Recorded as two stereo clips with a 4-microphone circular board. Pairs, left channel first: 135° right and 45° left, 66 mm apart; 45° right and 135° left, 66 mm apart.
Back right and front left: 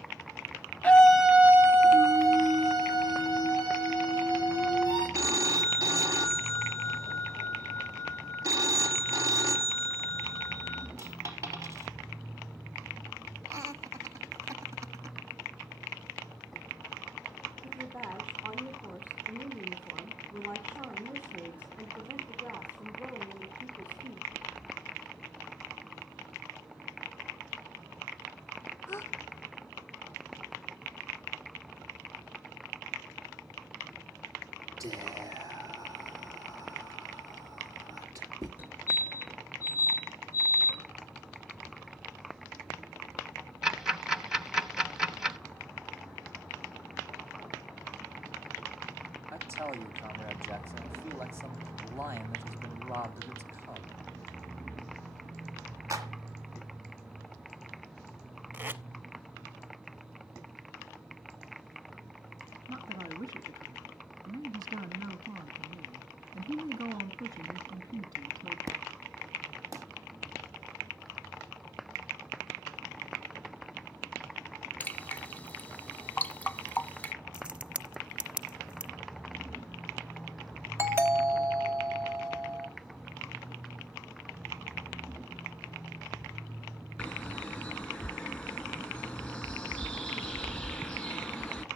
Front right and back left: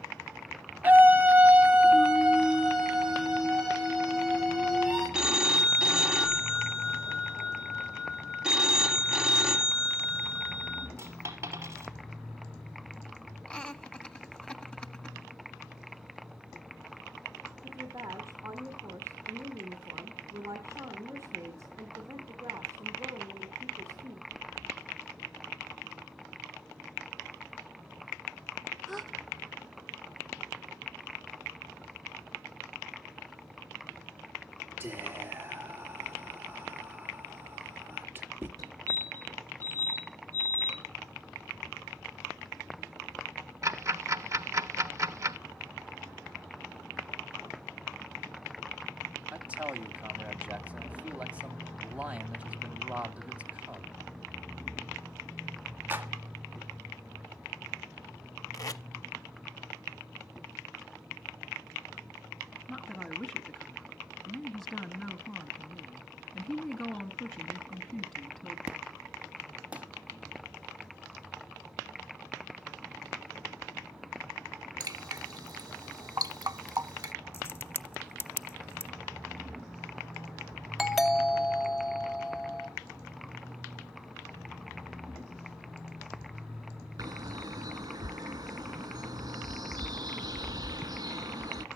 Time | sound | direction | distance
0.8 | a scream | 175° left | 1.1 m
5.1 | a phone ringing | 55° left | 1.7 m
11.0 | a dropped coin | 90° left | 3.5 m
13.5 | laughter | 30° left | 1.4 m
17.6 | a woman speaking | 110° left | 2.5 m
24.3 | breathing | 85° left | 4 m
28.9 | a gasp | 130° right | 0.9 m
34.8 | whispering | 75° left | 5.5 m
38.6 | a fire alarm | 110° left | 6 m
43.6 | ticking | 125° left | 1.2 m
49.3 | a man speaking | 75° left | 1.8 m
55.9 | a clap | 80° left | 2.5 m
58.5 | tape being pulled | 15° right | 0.5 m
62.7 | a woman speaking | 35° left | 3 m
68.7 | an explosion | 70° left | 0.9 m
74.8 | dripping | 160° left | 0.5 m
77.3 | a crack | 15° right | 0.7 m
80.8 | a doorbell | 45° left | 2.5 m
87.0 | a bird | 145° left | 1.8 m